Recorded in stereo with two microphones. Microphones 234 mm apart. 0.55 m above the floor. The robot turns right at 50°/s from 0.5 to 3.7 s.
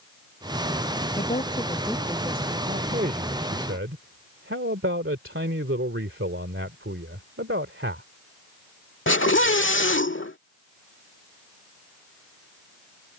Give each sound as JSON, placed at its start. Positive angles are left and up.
{"t": 1.2, "sound": "a woman speaking", "azimuth_deg": 140}
{"t": 2.9, "sound": "a man speaking", "azimuth_deg": -140}
{"t": 9.1, "sound": "a scream", "side_deg": 55}